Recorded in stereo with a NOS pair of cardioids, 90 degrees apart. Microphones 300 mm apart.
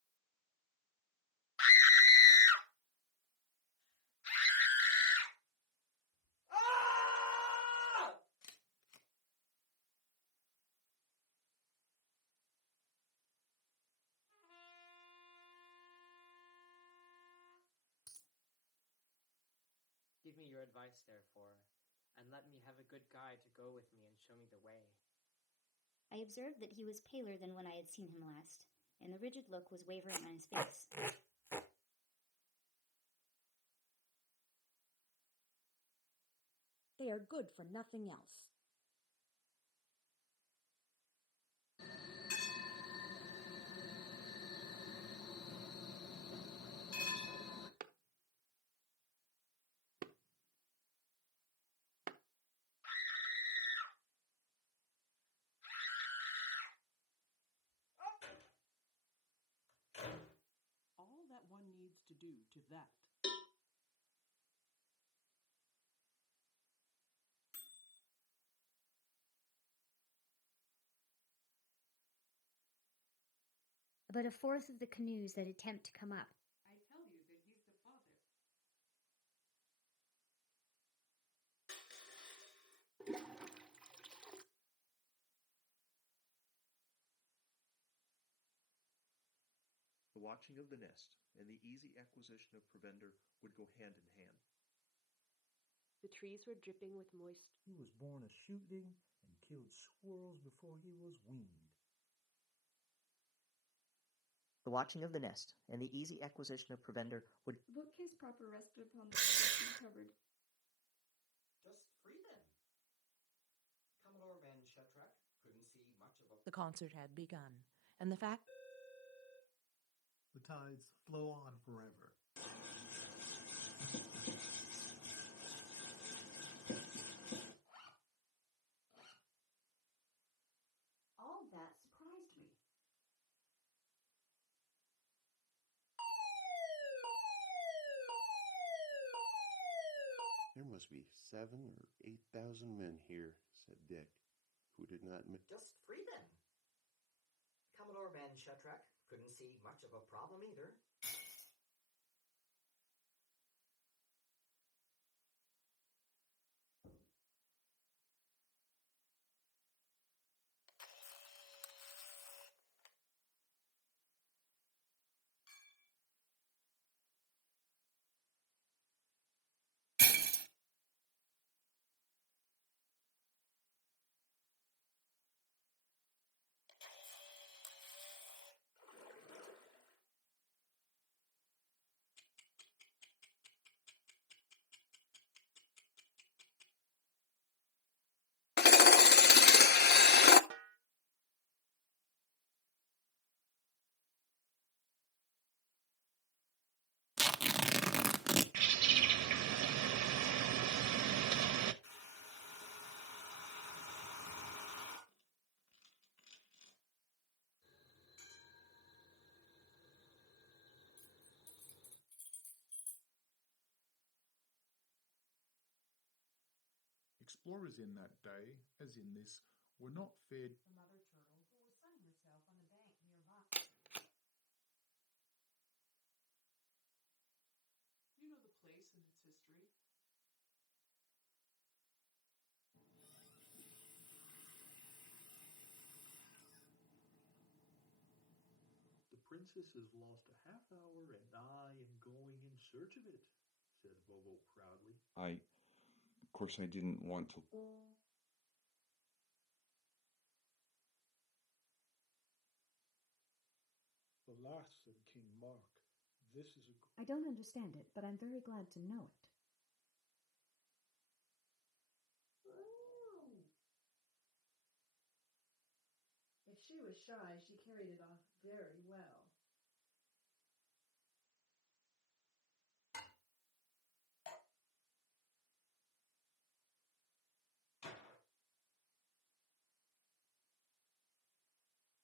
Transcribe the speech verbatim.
Give me your advice, therefore, and let me have a good guide to go with me and show me the way. I observed that he was paler than when I had seen him last, and the rigid look was wavering on his face. They are good for nothing else. All that one needs to do to that. About a fourth of the canoes that attempt to come up. I tell you that he's the father. The watching of the nest and the easy acquisition of provender would go hand in hand. The trees were dripping with moist. He was born a shooting and killed squirrels before he was weaned. The watching of the nest and the easy acquisition of provender would... The bookcase proper rested upon the cupboard. Just free them. Commodore Van Shetrak couldn't see much of a... The concert had begun, and the fact... The tides flow on forever. All that surprised me. There must be seven or eight thousand men here, said Dick, who did not admit... Just free them. Commodore Van Shetrak couldn't see much of a problem either. Explorers in that day, as in this, were not fed... The mother turtle, who was sunning herself on the bank nearby. You know the place and its history? The princess has lost a half hour, and I am going in search of it, said Bobo proudly. I... Of course, I didn't want to... Alas, said King Mark, this is a... I don't understand it, but I'm very glad to know it. Oh. If she was shy, she carried it off very well.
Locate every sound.
1.6 s a scream: 45° left, 1.1 m; by 8.2 s 65° left, 5.5 m
8.4 s a camera shutter: 55° left, 1.4 m
14.3 s a trumpet: 55° left, 5 m
18.1 s a dropped coin: 15° left, 1.8 m
20.2 s a man speaking: 45° left, 2 m
26.1 s a woman speaking: 25° left, 1.5 m
30.1 s tape being pulled: 5° left, 1.2 m
37.0 s a woman speaking: 15° left, 0.8 m
41.8 s a bell: 60° left, 1.4 m
47.8 s a clap: 30° right, 0.9 m
52.8 s a scream: 70° left, 4 m
58.2 s a door slam: 50° left, 4.5 m
61.0 s a woman speaking: 20° left, 2.0 m
63.2 s a cowbell: 40° left, 1.7 m
67.5 s a microwave: 70° left, 1.9 m
74.1 s a woman speaking: 30° left, 0.9 m
76.7 s a woman speaking: 40° left, 4 m
81.7 s crushing: 40° left, 5 m
83.0 s a toilet flushing: 5° right, 0.7 m
90.2 s a man speaking: 35° left, 1.3 m
96.0 s a woman speaking: 5° left, 1.1 m
97.7 s a man speaking: 10° left, 1.4 m
104.7 s a man speaking: 10° left, 0.7 m
107.7 s a woman speaking: 50° left, 2.5 m
109.1 s a drill: 40° right, 1.0 m
111.6 s a man speaking: 65° left, 6.5 m
116.5 s a woman speaking: 55° right, 0.5 m
118.5 s a phone ringing: 60° left, 7 m
120.3 s a man speaking: 55° left, 1.6 m
122.4 s scissors: 65° left, 3 m
127.7 s a zipper: 55° left, 3.5 m
131.2 s a woman speaking: 65° left, 4.5 m
136.0 s a fire alarm: 55° left, 4 m
140.6 s a man speaking: 25° right, 0.8 m
145.5 s a man speaking: 60° left, 6 m
151.0 s breaking glass: 70° left, 5.5 m
156.8 s a thud: 50° left, 7 m
160.7 s a camera shutter: 60° left, 1.1 m
165.5 s a clink: 50° left, 7 m
170.0 s breaking glass: 35° right, 1.2 m
176.7 s a camera shutter: 40° left, 6 m
178.8 s a splash: 55° left, 3.5 m
182.2 s ticking: 60° left, 2.5 m
188.6 s hammering: 35° left, 0.6 m
190.5 s a snare drum: 45° right, 1.0 m
197.2 s tearing paper: straight ahead, 0.9 m
198.5 s a bird: 65° right, 1.2 m
201.8 s a hair dryer: 45° left, 7 m
205.1 s a rattle: 45° left, 3.5 m
207.6 s a bell: 55° left, 4.5 m
211.0 s keys jangling: 50° left, 7.5 m
217.2 s a man speaking: 45° left, 1.2 m
220.7 s a woman speaking: 55° left, 8 m
223.5 s a camera shutter: 5° right, 1.1 m
228.2 s a woman speaking: 70° left, 8 m
232.7 s a running tap: 40° left, 6 m
239.1 s a man speaking: 50° left, 3 m
245.2 s a man speaking: 20° left, 0.9 m
247.5 s a piano: 55° left, 2.5 m
254.3 s a man speaking: 35° left, 2.0 m
257.0 s a woman speaking: 25° left, 1.2 m
262.4 s a cat meowing: 50° left, 4 m
266.5 s a woman speaking: 65° left, 4.5 m
272.9 s dishes clattering: 30° left, 2 m
274.2 s dripping: 50° left, 8.5 m
277.8 s a gunshot: 65° left, 8 m